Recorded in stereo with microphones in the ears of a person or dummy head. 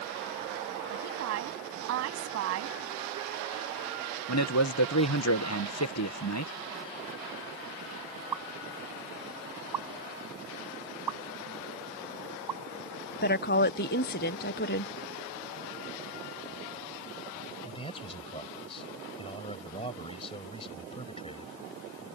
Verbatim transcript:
I spy. When it was the three hundred fiftieth night, better call it the incident I put in. The dance was in progress, and I read the robbery so recently perpetrated.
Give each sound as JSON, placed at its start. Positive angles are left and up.
{"t": 0.9, "sound": "a woman speaking", "side_deg": -80}
{"t": 4.3, "sound": "a man speaking", "side_deg": 85}
{"t": 8.3, "sound": "a pop", "side_deg": -15}
{"t": 13.2, "sound": "a woman speaking", "side_deg": 50}
{"t": 17.6, "sound": "a man speaking", "side_deg": 30}